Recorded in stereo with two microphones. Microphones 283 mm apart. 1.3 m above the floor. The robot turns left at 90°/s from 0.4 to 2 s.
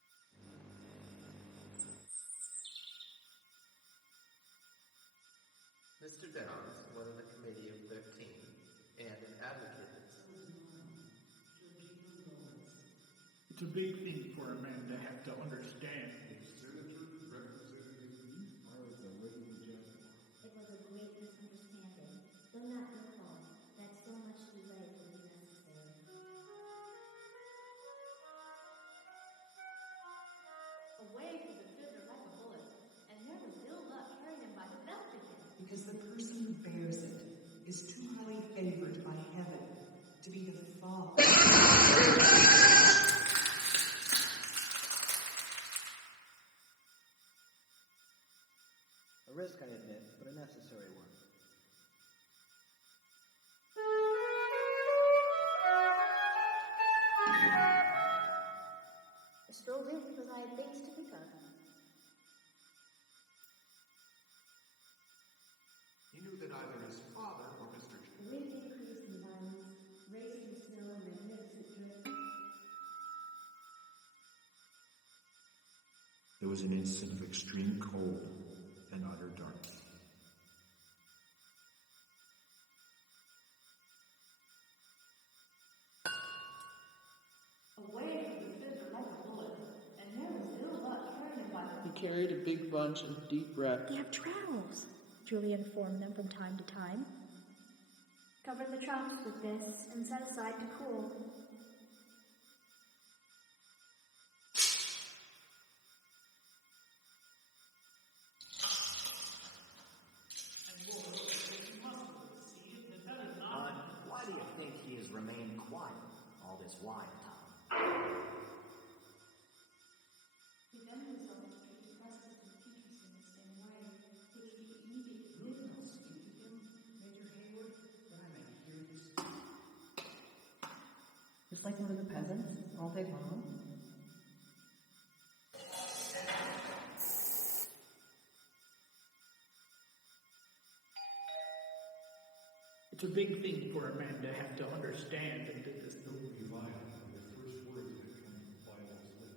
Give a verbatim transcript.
Mister Downs, one of the committee of thirteen, and an advocate. It's a big thing for a man to have to understand. A senator representing these parts of Lady Jaguar. It was a great misunderstanding, though not your fault, that so much delay would be necessary. Away from the fiddler like a bullet, and there was ill luck carrying him by the belt again. Because the person who bears it is too highly favored by heaven to be the father. A risk, I admit, but a necessary one. I strolled in because I had things to pick up. He knew that either his father or Mister J. The wind increased in violence, raised in snow and magnificent drift. There was an instant of extreme cold and utter darkness. Away from the fiddler like a bullet, and there was ill luck carrying him by the... He carried a big bunch of deep breaths. We have trowels, Julie informed them from time to time. Cover the troughs with this and set aside to cool. Why do you think he has remained quiet all this while, Tom? He then resolved to treat the President and Peterson the same way, which he immediately did. Not speak to him, Major Hayward, but I may hear this. Just like one of the peasants, all day long. It's a big thing for a man to have to understand and do this. No revile, the first words that come from the Bible's lips.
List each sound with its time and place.
1.7 s a bird: 40° right (ahead or behind), 0.8 m; by 3.2 s 20° right (ahead or behind), 0.8 m
6.0 s a man speaking: 55° left (ahead or behind), 1.7 m
10.1 s a woman speaking: 70° right (ahead or behind), 4.5 m
13.5 s a man speaking: 60° right (ahead or behind), 1.0 m
16.2 s a man speaking: 70° right (ahead or behind), 3.5 m
18.3 s a man speaking: 60° left (ahead or behind), 1.2 m
20.4 s a woman speaking: 60° left (ahead or behind), 2 m
26.1 s a flute: 55° right (ahead or behind), 1.1 m
31.0 s a woman speaking: 55° left (ahead or behind), 3.5 m
35.6 s a woman speaking: 60° left (ahead or behind), 3 m
41.2 s a scream: 35° left (ahead or behind), 0.6 m
43.0 s crushing: 70° right (ahead or behind), 1.7 m
49.3 s a man speaking: 15° left (ahead or behind), 0.7 m
53.8 s a flute: 55° left (ahead or behind), 2 m
57.3 s a microwave: 65° left (ahead or behind), 1.1 m
59.5 s a woman speaking: 15° right (ahead or behind), 1.3 m
63.4 s a ringtone: 70° right (ahead or behind), 1.9 m
66.1 s a man speaking: 60° left (ahead or behind), 1.9 m
68.2 s a woman speaking: 40° left (ahead or behind), 1.8 m
72.0 s a guitar: 45° right (ahead or behind), 0.6 m
76.4 s a man speaking: 75° right (ahead or behind), 0.8 m
79.6 s a finger snap: 75° right (ahead or behind), 3.5 m
86.0 s a chime: 65° right (ahead or behind), 0.7 m
87.8 s a woman speaking: 25° left (ahead or behind), 4 m
91.8 s a woman speaking: 20° left (ahead or behind), 0.6 m
93.9 s a woman speaking: 45° right (ahead or behind), 0.5 m
98.4 s a woman speaking: 10° right (ahead or behind), 1.4 m
104.5 s breaking glass: 65° left (ahead or behind), 1.1 m
108.4 s a pop: 40° left (ahead or behind), 4.5 m
110.7 s a woman speaking: 80° right, 3 m
113.5 s a man speaking: 15° left (ahead or behind), 1.4 m
117.7 s a clunk: 75° left (ahead or behind), 2.5 m
120.7 s a woman speaking: 25° left (ahead or behind), 4.5 m
125.3 s a man speaking: 65° left (ahead or behind), 3.5 m
129.2 s a clap: 90° right, 1.1 m
131.5 s a woman speaking: 5° left (ahead or behind), 1.5 m
135.5 s dishes clattering: 65° left (ahead or behind), 4.5 m
137.0 s a hiss: 10° right (ahead or behind), 0.6 m
141.0 s a doorbell: 70° right (ahead or behind), 4 m
142.9 s a man speaking: 45° right (ahead or behind), 1.4 m
146.0 s a man speaking: 70° left (ahead or behind), 2.5 m